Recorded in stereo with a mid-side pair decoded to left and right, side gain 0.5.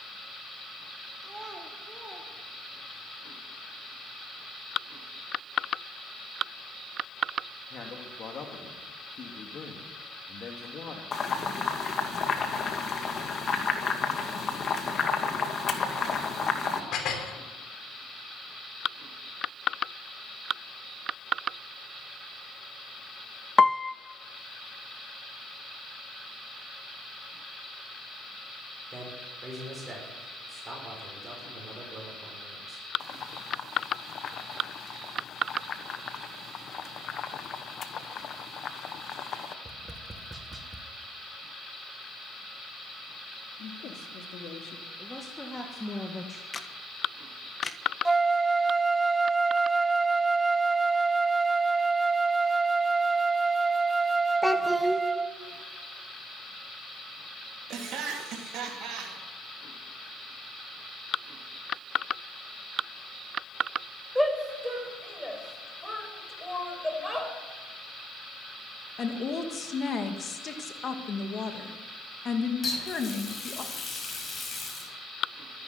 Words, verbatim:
Handle brought up, heat removed, and then some water. Then, raising the step, stop off and dump another blow upon the nose. This was the way she was perhaps more of a tr- An old snag sticks up in the water, and in turning, the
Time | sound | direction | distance
1.2 | a child speaking | 10° right | 2.5 m
7.7 | a man speaking | 45° left | 2.5 m
11.1 | boiling | 40° left | 2.5 m
16.9 | dishes clattering | 65° left | 3 m
23.6 | a piano | 20° left | 0.5 m
28.9 | a man speaking | 15° right | 6.5 m
33.0 | boiling | 50° left | 1.4 m
39.6 | tapping | 20° right | 1.6 m
43.6 | a woman speaking | 65° left | 3 m
45.0 | a woman speaking | 5° left | 2 m
46.5 | a camera shutter | 25° left | 1.4 m
48.0 | a flute | 15° right | 0.8 m
54.4 | a child speaking | 10° right | 1.7 m
57.7 | laughter | 60° right | 2.5 m
64.2 | a shout | straight ahead | 6 m
69.0 | a woman speaking | 40° left | 2.5 m
72.6 | a running tap | 30° left | 6.5 m